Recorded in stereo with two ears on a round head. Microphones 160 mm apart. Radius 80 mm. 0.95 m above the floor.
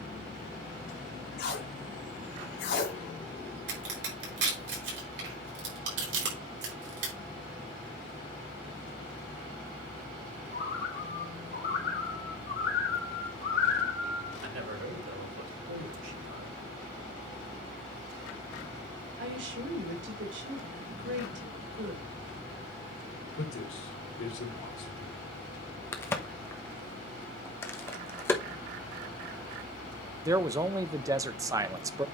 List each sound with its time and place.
1.4 s tape being pulled: 60° left (ahead or behind), 2.5 m
3.7 s a crack: 65° right (ahead or behind), 4 m
10.5 s a bird: 50° left (ahead or behind), 3 m
14.4 s a man speaking: 80° right, 4 m
19.2 s a woman speaking: 70° right (ahead or behind), 3 m
23.4 s a man speaking: 75° left (ahead or behind), 3 m
25.9 s a crack: 15° left (ahead or behind), 1.0 m
30.2 s a man speaking: 20° right (ahead or behind), 0.6 m